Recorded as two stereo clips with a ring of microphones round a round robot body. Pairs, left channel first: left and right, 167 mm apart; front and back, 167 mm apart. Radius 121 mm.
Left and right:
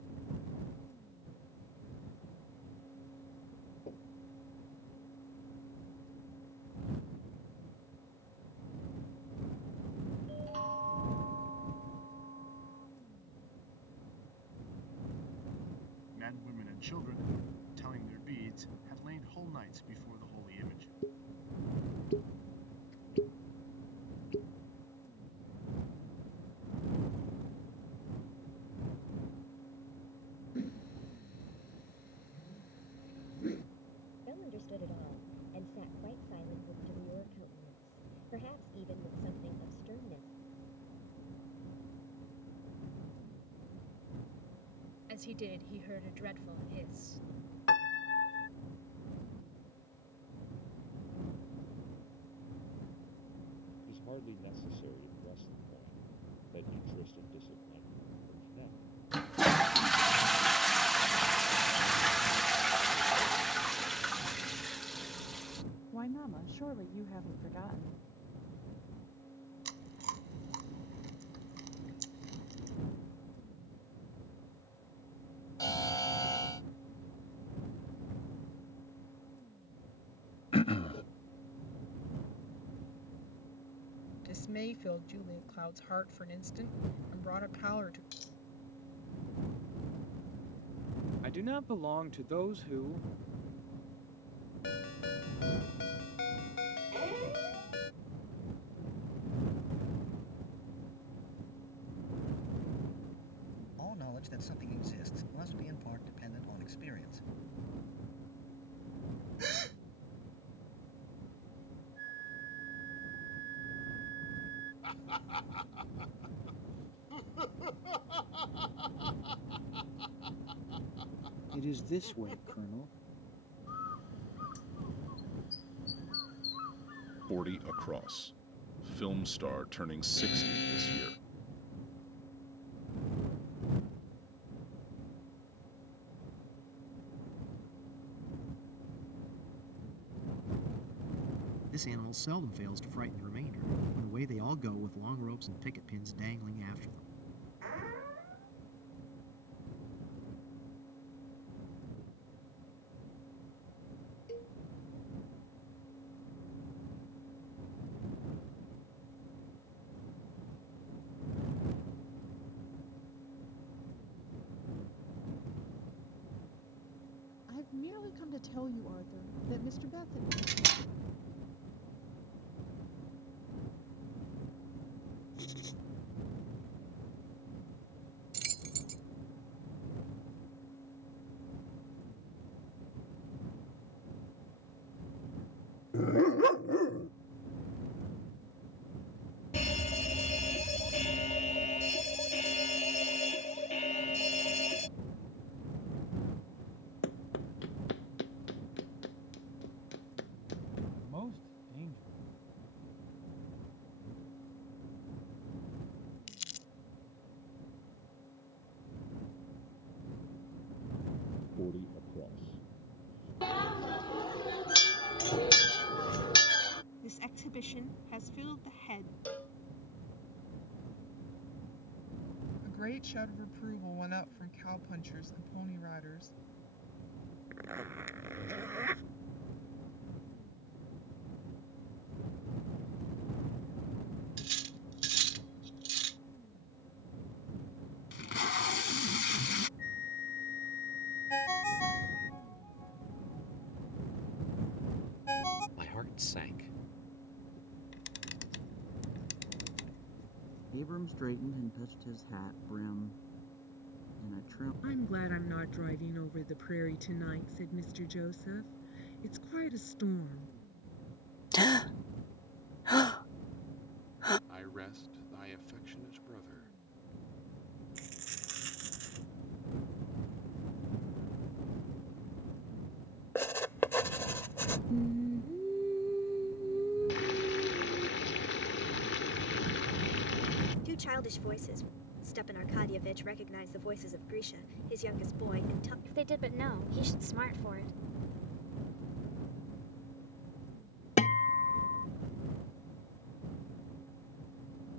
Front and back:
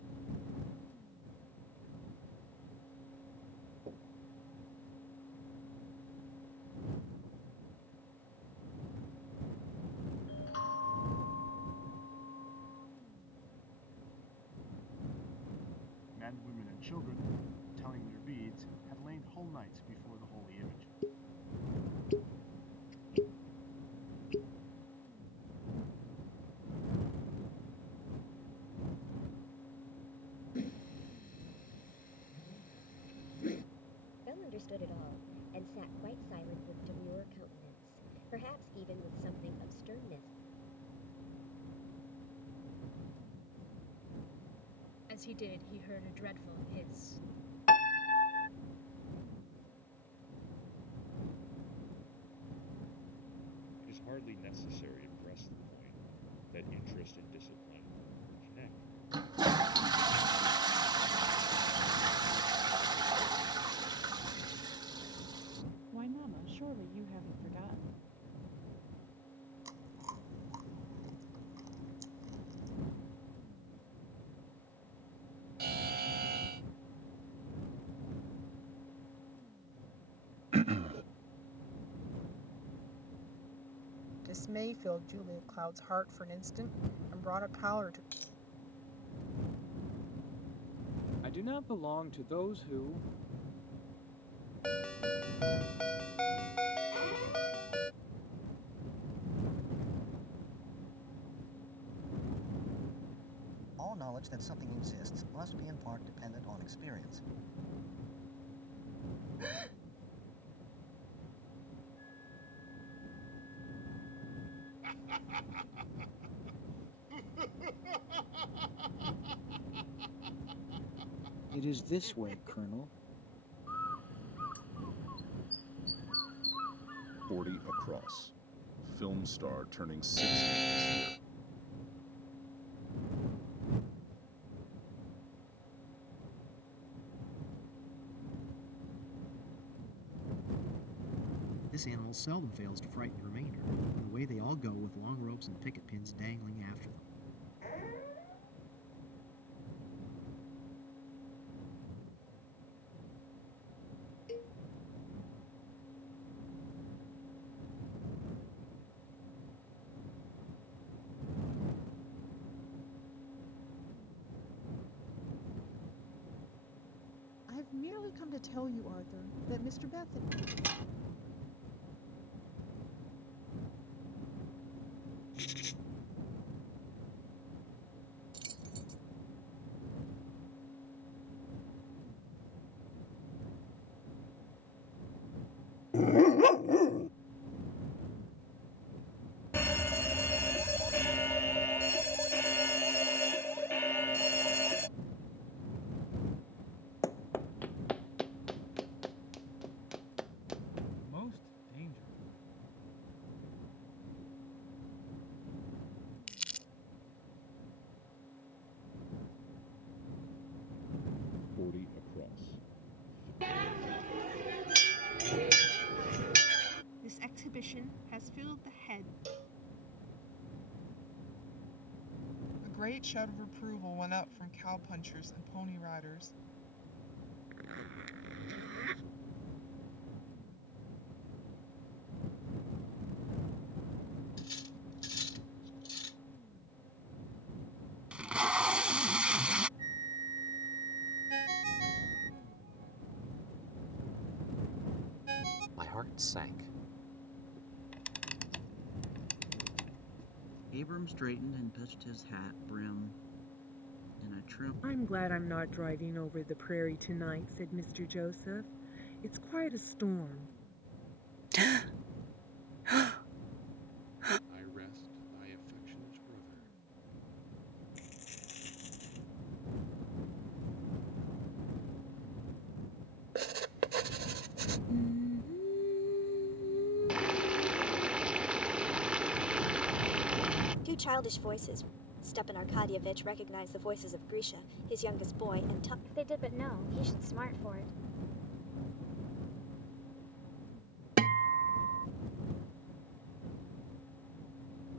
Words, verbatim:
Men, women, and children, telling their beads, had lain whole nights before the holy image. Belle understood it all, and sat quite silent with demure countenance, perhaps even with something of sternness. As he did, he heard a dreadful hiss. It is hardly necessary to press the point that interest and discipline connect. Why, Mama, surely you haven't forgotten. Dismay filled Julia Cloud's heart for an instant and brought a pallor to... I do not belong to those who... All knowledge that something exists must be in part dependent on experience. It is this way, Colonel. forty across. Film star turning sixty this year. This animal seldom fails to frighten the remainder, and away they all go with long ropes and picket pins dangling after them. I've merely come to tell you, Arthur, that Mister Bethany... forty across. This exhibition has filled the head. A great shout of approval went up from cowpunchers and pony riders. Sank. Abram straightened and touched his hat brim in a trim. I'm glad I'm not driving over the prairie tonight, said Mister Joseph. It's quite a storm. I rest thy affectionate brother. Childish voices. Stepan Arkadyevitch recognized the voices of Grisha, his youngest boy, and t- If they did but know, he should smart for it.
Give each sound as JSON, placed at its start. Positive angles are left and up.
{"t": 3.9, "sound": "knocking", "azimuth_deg": 135}
{"t": 10.3, "sound": "a chime", "azimuth_deg": -25}
{"t": 16.1, "sound": "a man speaking", "azimuth_deg": -85}
{"t": 21.0, "sound": "a pop", "azimuth_deg": 40}
{"t": 30.6, "sound": "a whoosh", "azimuth_deg": 35}
{"t": 34.3, "sound": "a woman speaking", "azimuth_deg": 30}
{"t": 45.1, "sound": "a woman speaking", "azimuth_deg": -40}
{"t": 47.7, "sound": "a piano", "azimuth_deg": 45}
{"t": 53.8, "sound": "a man speaking", "azimuth_deg": 20}
{"t": 59.1, "sound": "a toilet flushing", "azimuth_deg": 175}
{"t": 65.9, "sound": "a woman speaking", "azimuth_deg": 155}
{"t": 69.7, "sound": "chewing", "azimuth_deg": -100}
{"t": 75.6, "sound": "a buzzer", "azimuth_deg": 160}
{"t": 80.5, "sound": "throat clearing", "azimuth_deg": 140}
{"t": 84.2, "sound": "a woman speaking", "azimuth_deg": 110}
{"t": 88.1, "sound": "a dropped coin", "azimuth_deg": 80}
{"t": 91.2, "sound": "a man speaking", "azimuth_deg": -55}
{"t": 94.6, "sound": "a ringtone", "azimuth_deg": 85}
{"t": 96.9, "sound": "a squeak", "azimuth_deg": -25}
{"t": 103.8, "sound": "a man speaking", "azimuth_deg": 110}
{"t": 109.4, "sound": "a gasp", "azimuth_deg": -95}
{"t": 112.0, "sound": "a flute", "azimuth_deg": -110}
{"t": 114.8, "sound": "laughter", "azimuth_deg": 145}
{"t": 121.5, "sound": "a man speaking", "azimuth_deg": 45}
{"t": 123.7, "sound": "a bird", "azimuth_deg": 80}
{"t": 127.3, "sound": "a man speaking", "azimuth_deg": -175}
{"t": 130.2, "sound": "a buzzer", "azimuth_deg": 90}
{"t": 141.7, "sound": "a man speaking", "azimuth_deg": -45}
{"t": 147.6, "sound": "a squeak", "azimuth_deg": -65}
{"t": 154.3, "sound": "a cowbell", "azimuth_deg": 35}
{"t": 167.5, "sound": "a woman speaking", "azimuth_deg": 50}
{"t": 170.3, "sound": "cutlery clinking", "azimuth_deg": -100}
{"t": 175.3, "sound": "writing", "azimuth_deg": 15}
{"t": 178.3, "sound": "keys jangling", "azimuth_deg": -110}
{"t": 185.9, "sound": "a dog barking", "azimuth_deg": 50}
{"t": 189.5, "sound": "a fire alarm", "azimuth_deg": 70}
{"t": 197.0, "sound": "running footsteps", "azimuth_deg": 70}
{"t": 201.0, "sound": "a man speaking", "azimuth_deg": -20}
{"t": 206.3, "sound": "crumpling", "azimuth_deg": 85}
{"t": 211.6, "sound": "a man speaking", "azimuth_deg": 20}
{"t": 213.4, "sound": "a bell", "azimuth_deg": 150}
{"t": 217.0, "sound": "a woman speaking", "azimuth_deg": 140}
{"t": 219.2, "sound": "a cowbell", "azimuth_deg": 165}
{"t": 222.6, "sound": "a woman speaking", "azimuth_deg": 40}
{"t": 227.5, "sound": "a zipper", "azimuth_deg": -165}
{"t": 234.4, "sound": "cutlery clinking", "azimuth_deg": -75}
{"t": 238.1, "sound": "tape being pulled", "azimuth_deg": 95}
{"t": 239.8, "sound": "a flute", "azimuth_deg": 115}
{"t": 241.3, "sound": "a ringtone", "azimuth_deg": 165}
{"t": 245.8, "sound": "a man speaking", "azimuth_deg": 115}
{"t": 247.7, "sound": "a camera shutter", "azimuth_deg": 85}
{"t": 250.7, "sound": "a man speaking", "azimuth_deg": 15}
{"t": 254.8, "sound": "a woman speaking", "azimuth_deg": 80}
{"t": 261.5, "sound": "a gasp", "azimuth_deg": 155}
{"t": 264.5, "sound": "a man speaking", "azimuth_deg": 180}
{"t": 267.9, "sound": "a dropped coin", "azimuth_deg": -65}
{"t": 273.4, "sound": "writing", "azimuth_deg": 165}
{"t": 274.9, "sound": "singing", "azimuth_deg": 0}
{"t": 277.1, "sound": "boiling", "azimuth_deg": 95}
{"t": 280.9, "sound": "a woman speaking", "azimuth_deg": 60}
{"t": 286.1, "sound": "a woman speaking", "azimuth_deg": -85}
{"t": 291.2, "sound": "a guitar", "azimuth_deg": 140}